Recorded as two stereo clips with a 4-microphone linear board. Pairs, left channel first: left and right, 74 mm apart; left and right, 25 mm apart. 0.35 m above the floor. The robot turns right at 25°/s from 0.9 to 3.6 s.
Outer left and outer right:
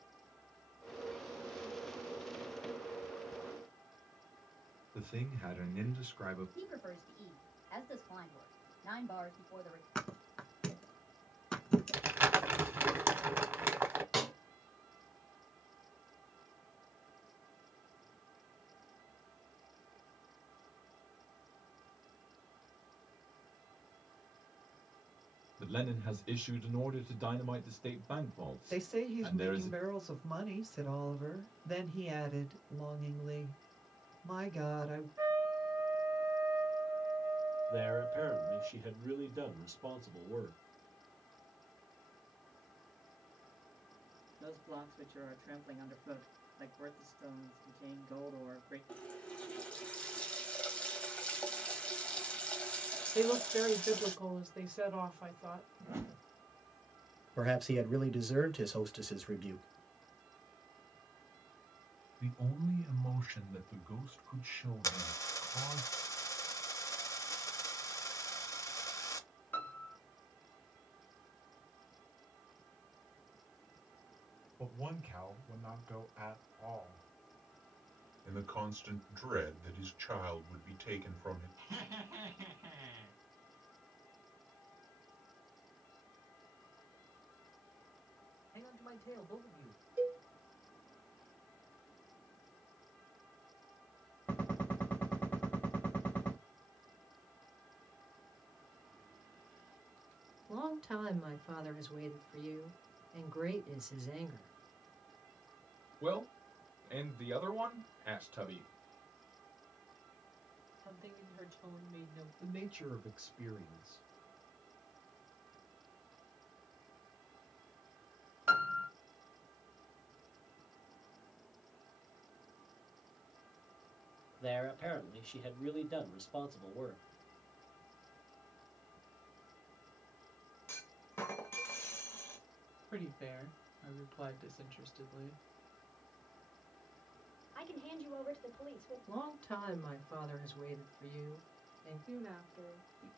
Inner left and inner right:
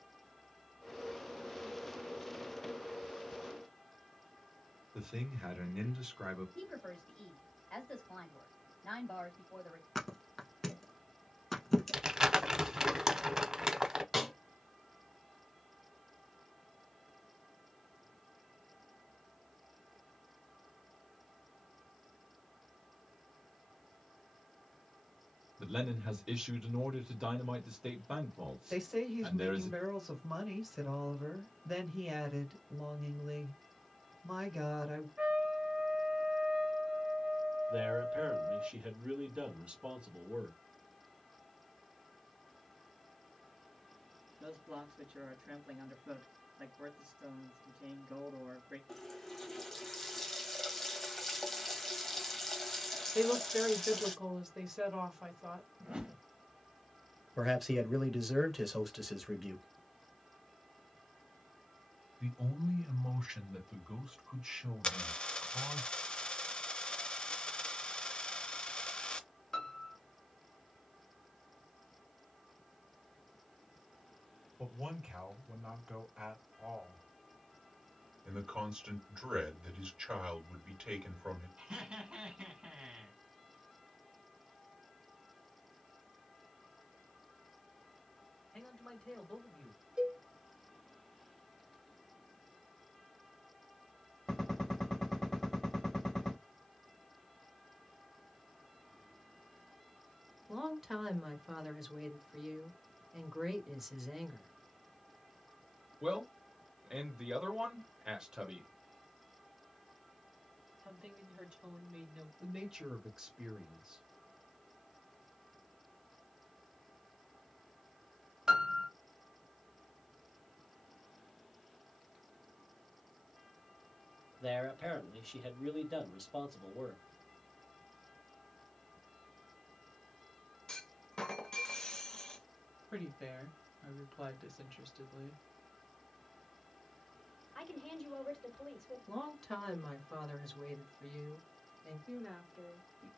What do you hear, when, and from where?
4.9 s a man speaking: 20° right (ahead or behind), 1.5 m
6.5 s a woman speaking: 35° left (ahead or behind), 1.7 m
9.9 s a thud: 10° left (ahead or behind), 0.7 m
11.9 s crumpling: 30° right (ahead or behind), 0.6 m
14.1 s a snare drum: centre (ahead or behind), 1.3 m
25.6 s a man speaking: 20° right (ahead or behind), 1.0 m
28.7 s a woman speaking: centre (ahead or behind), 1.1 m
35.2 s a trumpet: 45° right (ahead or behind), 1.7 m
37.7 s a man speaking: 50° right (ahead or behind), 2.0 m
44.4 s a man speaking: 55° right (ahead or behind), 2 m
48.9 s a running tap: 15° left (ahead or behind), 1.0 m
53.1 s a woman speaking: 15° right (ahead or behind), 1.0 m
55.8 s a whoosh: 40° right (ahead or behind), 1.0 m
57.4 s a man speaking: centre (ahead or behind), 0.9 m
62.2 s a man speaking: 25° right (ahead or behind), 1.6 m
64.8 s a dropped coin: 50° left (ahead or behind), 0.6 m
69.5 s a piano: 30° left (ahead or behind), 0.6 m
74.6 s a man speaking: 20° right (ahead or behind), 2.5 m
78.2 s a man speaking: 35° right (ahead or behind), 2.5 m
81.6 s laughter: 40° right (ahead or behind), 2.5 m
88.5 s a man speaking: 40° left (ahead or behind), 1.5 m
90.0 s a cowbell: 25° right (ahead or behind), 0.6 m
94.3 s a gunshot: 20° left (ahead or behind), 1.9 m
100.5 s a woman speaking: 10° right (ahead or behind), 1.0 m
106.0 s a man speaking: 25° right (ahead or behind), 1.1 m
110.8 s a woman speaking: 40° right (ahead or behind), 1.9 m
112.4 s a man speaking: 20° right (ahead or behind), 1.0 m
118.5 s a piano: 30° right (ahead or behind), 1.1 m
124.4 s a man speaking: 10° left (ahead or behind), 1.3 m
130.7 s a clunk: 35° left (ahead or behind), 0.6 m
132.9 s a woman speaking: 10° left (ahead or behind), 1.4 m
137.6 s a woman speaking: 15° left (ahead or behind), 1.1 m
139.1 s a woman speaking: 15° left (ahead or behind), 1.2 m
142.1 s a woman speaking: 10° right (ahead or behind), 0.8 m